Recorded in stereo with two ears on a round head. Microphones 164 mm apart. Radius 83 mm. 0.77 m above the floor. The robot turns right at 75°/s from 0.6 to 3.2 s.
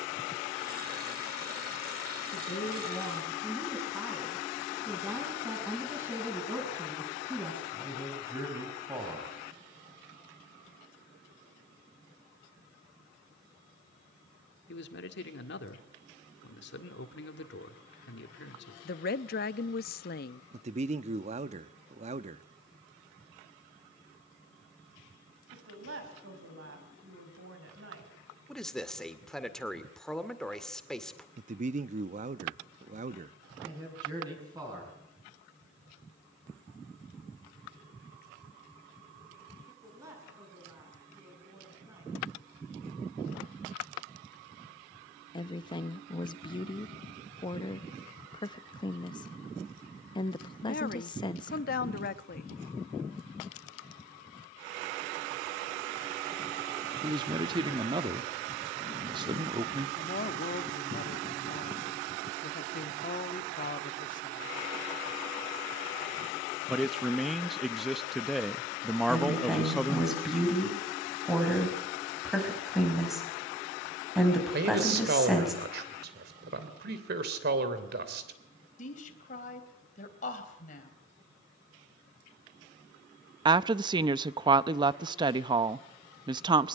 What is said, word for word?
The day was long, and he was tired. So Giant sat under the shade of the oak tree to rest. I have journeyed far. He was meditating another when the sudden opening of the door and the appearance of... The red dragon was slain. But the beating grew louder, louder. The less overlap, you were born at night. What is this, a planetary parliament or a space... But the beating grew louder, louder. I have journeyed far. The less overlap, you were born at night. Everything was beauty, order, perfect cleanness, and the pleasantest Mary, sense. Come down directly. He was meditating another, a sudden opening. And our world is another than mine, who has been thoroughly proud of her son. But its remains exist today, the marvel everything of the southern... was beauty, order, perfect cleanness, and the pleasantest sense. I ain't a scholar in archeries, my friend, but I'm a pretty fair scholar in dust. Dee, she cried, they're off now. After the seniors had quietly left the study hall, Miss Thompson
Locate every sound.
2.3 s a woman speaking: 125° left, 6 m; by 7.6 s 170° right, 6 m
7.7 s a man speaking: 15° right (ahead or behind), 4 m
14.7 s a man speaking: 70° left (ahead or behind), 2 m
18.9 s a woman speaking: 55° left (ahead or behind), 0.6 m
20.5 s a man speaking: 40° right (ahead or behind), 0.9 m
25.5 s a woman speaking: 75° right (ahead or behind), 6.5 m
28.5 s a man speaking: 5° left (ahead or behind), 2 m
31.4 s a man speaking: 40° right (ahead or behind), 0.7 m
33.5 s a man speaking: 20° right (ahead or behind), 7.5 m
39.7 s a woman speaking: 15° right (ahead or behind), 8 m
45.3 s a woman speaking: 25° left (ahead or behind), 0.7 m
50.6 s a woman speaking: 55° left (ahead or behind), 0.9 m
57.0 s a man speaking: 25° right (ahead or behind), 1.2 m
60.0 s a man speaking: 45° left (ahead or behind), 1.5 m
66.7 s a man speaking: centre (ahead or behind), 0.6 m
69.1 s a woman speaking: centre (ahead or behind), 5.5 m
74.5 s a man speaking: 60° right (ahead or behind), 3 m
78.8 s a woman speaking: 45° left (ahead or behind), 3.5 m
83.5 s a woman speaking: 25° right (ahead or behind), 0.6 m